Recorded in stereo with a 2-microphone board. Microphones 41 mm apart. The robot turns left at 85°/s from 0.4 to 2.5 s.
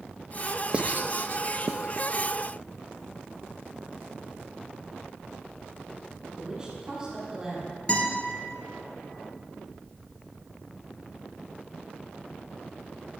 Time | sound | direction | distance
0.7 | writing | 25° right (ahead or behind) | 0.5 m
6.4 | a woman speaking | 20° right (ahead or behind) | 5.5 m
7.9 | a guitar | 30° left (ahead or behind) | 3.5 m